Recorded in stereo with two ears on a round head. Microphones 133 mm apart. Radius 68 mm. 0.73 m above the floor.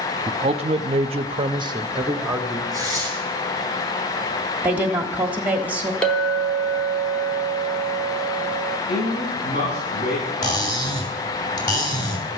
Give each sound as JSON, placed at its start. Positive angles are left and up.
{"t": 0.3, "sound": "a man speaking", "side_deg": -40, "distance_m": 0.8}
{"t": 2.7, "sound": "tearing paper", "side_deg": 25, "distance_m": 6.5}
{"t": 4.6, "sound": "a woman speaking", "side_deg": -10, "distance_m": 1.4}
{"t": 6.0, "sound": "a clink", "side_deg": 5, "distance_m": 0.9}
{"t": 8.9, "sound": "a man speaking", "side_deg": 75, "distance_m": 6.5}
{"t": 10.4, "sound": "cutlery clinking", "side_deg": 30, "distance_m": 2.5}